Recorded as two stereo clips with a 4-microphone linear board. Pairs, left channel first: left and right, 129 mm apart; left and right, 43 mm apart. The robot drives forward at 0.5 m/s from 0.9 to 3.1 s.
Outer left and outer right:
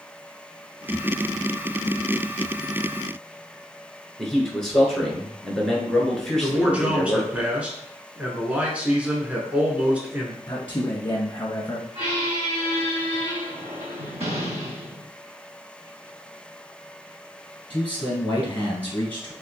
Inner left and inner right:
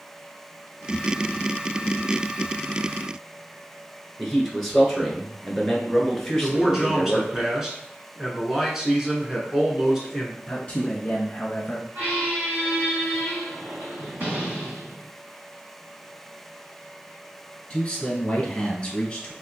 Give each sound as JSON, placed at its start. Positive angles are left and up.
{"t": 4.2, "sound": "a man speaking", "side_deg": 5, "distance_m": 1.3}
{"t": 6.4, "sound": "a man speaking", "side_deg": -10, "distance_m": 1.1}
{"t": 10.5, "sound": "a man speaking", "side_deg": 20, "distance_m": 1.5}
{"t": 11.9, "sound": "a squeak", "side_deg": -50, "distance_m": 1.9}
{"t": 17.7, "sound": "a man speaking", "side_deg": 15, "distance_m": 1.3}